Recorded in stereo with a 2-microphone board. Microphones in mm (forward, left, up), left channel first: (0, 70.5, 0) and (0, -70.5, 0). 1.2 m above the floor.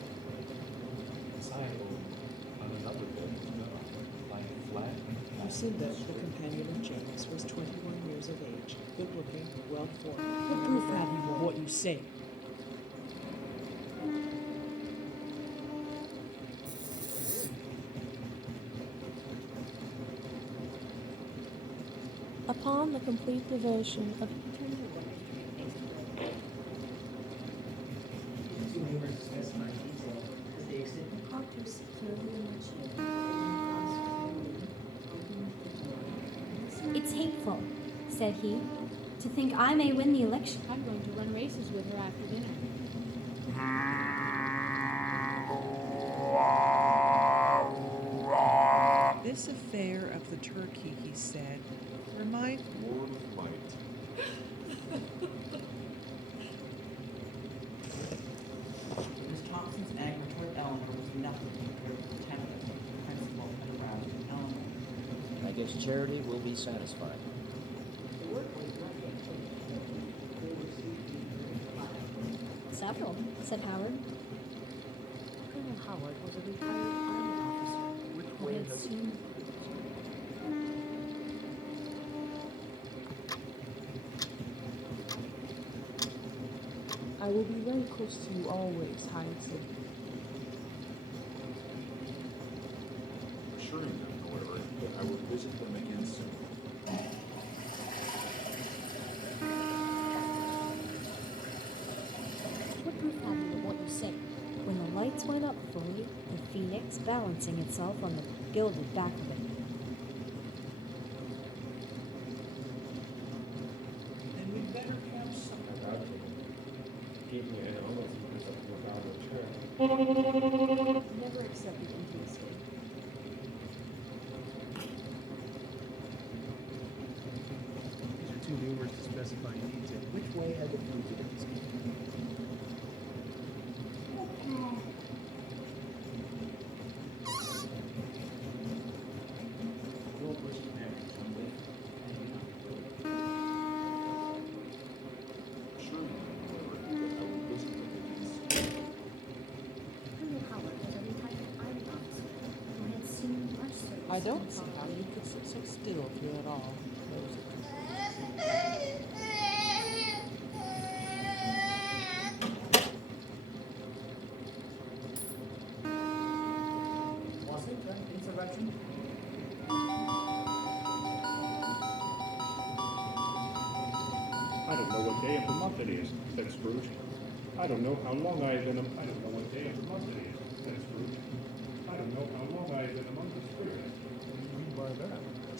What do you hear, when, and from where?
1.4 s a man speaking: 50° right (ahead or behind), 4.5 m
5.4 s a woman speaking: 55° left (ahead or behind), 1.5 m
10.5 s a woman speaking: 65° left (ahead or behind), 0.9 m
16.6 s a zipper: 30° right (ahead or behind), 0.8 m
22.5 s a woman speaking: 40° right (ahead or behind), 0.6 m
24.4 s a woman speaking: 75° right (ahead or behind), 3 m
26.2 s a pop: 55° left (ahead or behind), 1.3 m
28.4 s a man speaking: 5° left (ahead or behind), 8.5 m
31.1 s a woman speaking: 25° right (ahead or behind), 3 m
36.9 s a woman speaking: 45° left (ahead or behind), 1.9 m
40.7 s a woman speaking: 45° right (ahead or behind), 0.7 m
43.5 s singing: 15° left (ahead or behind), 1.6 m
49.2 s a woman speaking: 80° right, 0.6 m
52.7 s a man speaking: 60° right (ahead or behind), 2 m
54.1 s a giggle: 55° right (ahead or behind), 2.5 m
57.8 s footsteps: 65° left (ahead or behind), 3.5 m; by 59.1 s 55° left (ahead or behind), 2 m
59.2 s a woman speaking: 85° left, 5.5 m
65.4 s a man speaking: 35° right (ahead or behind), 0.9 m
68.2 s a man speaking: 35° right (ahead or behind), 3.5 m
72.7 s a woman speaking: 40° left (ahead or behind), 0.7 m
75.5 s a woman speaking: 10° right (ahead or behind), 0.9 m
78.1 s a man speaking: 15° right (ahead or behind), 1.2 m
83.1 s ticking: 25° left (ahead or behind), 0.6 m
87.2 s a woman speaking: 35° left (ahead or behind), 0.6 m
93.5 s a man speaking: 45° left (ahead or behind), 3 m
96.9 s a toilet flushing: 85° left, 7.5 m
102.8 s a woman speaking: 30° left (ahead or behind), 1.1 m
104.7 s a woman speaking: 45° left (ahead or behind), 0.8 m
114.3 s a man speaking: 80° right, 3.5 m
115.7 s a man speaking: 65° right (ahead or behind), 2 m
119.8 s a violin: 50° right (ahead or behind), 0.8 m
121.1 s a woman speaking: 50° right (ahead or behind), 1.2 m
124.8 s writing: 20° left (ahead or behind), 4 m
128.2 s a man speaking: centre (ahead or behind), 1.1 m
130.1 s a man speaking: 75° right (ahead or behind), 1.6 m
134.1 s a child speaking: 55° left (ahead or behind), 3.5 m
137.2 s a cupboard door: 25° right (ahead or behind), 0.6 m
140.2 s a man speaking: 15° right (ahead or behind), 7 m
145.7 s a man speaking: 55° left (ahead or behind), 3.5 m
148.5 s a door slam: 65° left (ahead or behind), 2 m
150.2 s a woman speaking: 15° right (ahead or behind), 3 m
154.1 s a woman speaking: 40° left (ahead or behind), 0.8 m
157.6 s a baby crying: 5° right (ahead or behind), 3.5 m
162.4 s a door slam: 50° left (ahead or behind), 1.3 m
165.2 s a dropped coin: 70° left (ahead or behind), 4.5 m
167.4 s a man speaking: 70° left (ahead or behind), 8.5 m
169.7 s a ringtone: 30° left (ahead or behind), 0.8 m
174.7 s a man speaking: 50° right (ahead or behind), 2 m
179.0 s a man speaking: 50° right (ahead or behind), 3.5 m
184.3 s a man speaking: 25° left (ahead or behind), 1.7 m